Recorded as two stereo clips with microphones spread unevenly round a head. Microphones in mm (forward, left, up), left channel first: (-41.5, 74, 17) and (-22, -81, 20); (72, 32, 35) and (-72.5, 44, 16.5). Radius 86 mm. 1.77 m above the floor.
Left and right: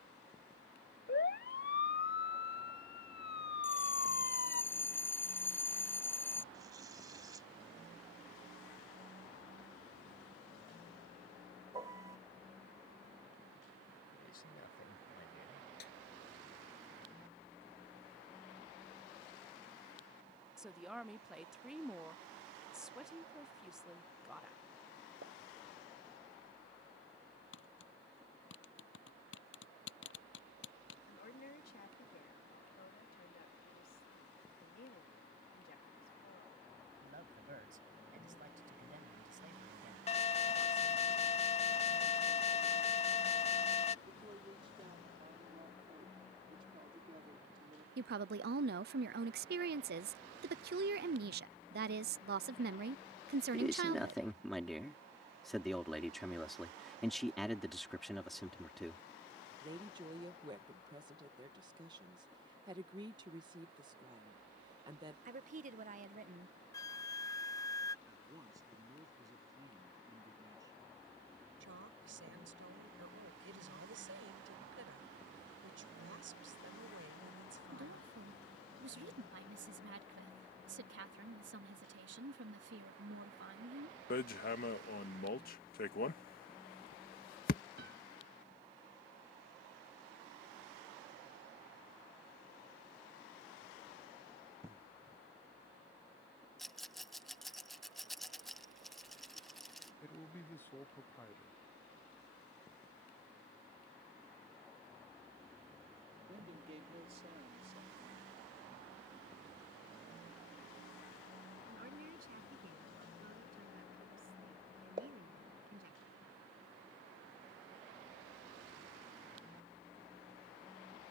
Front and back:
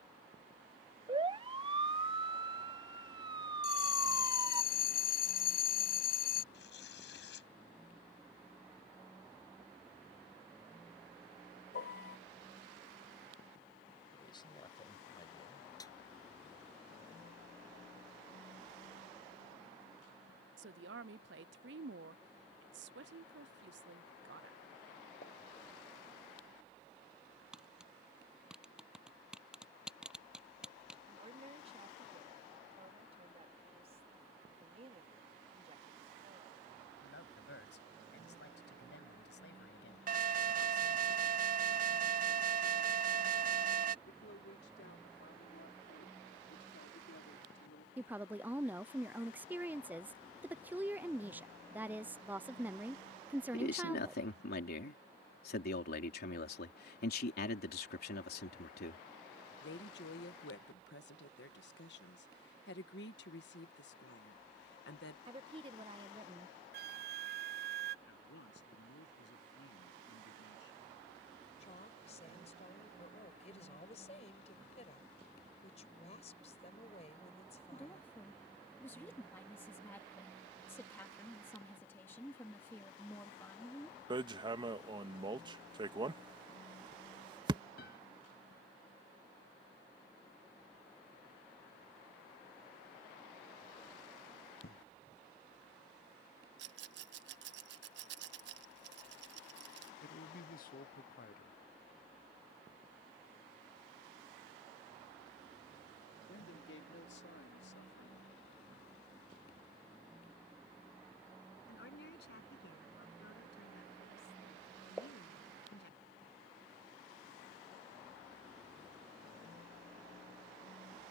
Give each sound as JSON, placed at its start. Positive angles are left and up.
{"t": 1.1, "sound": "a siren", "azimuth_deg": 120}
{"t": 3.6, "sound": "a bell", "azimuth_deg": 20}
{"t": 6.5, "sound": "tearing paper", "azimuth_deg": -10}
{"t": 11.7, "sound": "a piano", "azimuth_deg": -10}
{"t": 14.1, "sound": "a man speaking", "azimuth_deg": 55}
{"t": 15.8, "sound": "a snare drum", "azimuth_deg": 60}
{"t": 20.6, "sound": "a woman speaking", "azimuth_deg": -170}
{"t": 25.2, "sound": "a pop", "azimuth_deg": -50}
{"t": 27.5, "sound": "tapping", "azimuth_deg": 90}
{"t": 31.1, "sound": "a woman speaking", "azimuth_deg": 125}
{"t": 37.0, "sound": "a man speaking", "azimuth_deg": -35}
{"t": 40.1, "sound": "an alarm", "azimuth_deg": 145}
{"t": 44.0, "sound": "a woman speaking", "azimuth_deg": -20}
{"t": 48.0, "sound": "a woman speaking", "azimuth_deg": -105}
{"t": 53.5, "sound": "a man speaking", "azimuth_deg": 10}
{"t": 59.6, "sound": "a woman speaking", "azimuth_deg": -15}
{"t": 65.2, "sound": "a woman speaking", "azimuth_deg": -120}
{"t": 66.7, "sound": "a flute", "azimuth_deg": 165}
{"t": 68.0, "sound": "a man speaking", "azimuth_deg": -10}
{"t": 71.6, "sound": "a woman speaking", "azimuth_deg": -60}
{"t": 77.7, "sound": "a woman speaking", "azimuth_deg": -85}
{"t": 84.1, "sound": "hammering", "azimuth_deg": 115}
{"t": 87.8, "sound": "a piano", "azimuth_deg": -45}
{"t": 94.6, "sound": "an explosion", "azimuth_deg": -5}
{"t": 96.6, "sound": "a rattle", "azimuth_deg": -175}
{"t": 100.0, "sound": "a man speaking", "azimuth_deg": 20}
{"t": 106.3, "sound": "a man speaking", "azimuth_deg": -25}
{"t": 111.7, "sound": "a woman speaking", "azimuth_deg": -40}
{"t": 115.0, "sound": "a pop", "azimuth_deg": -85}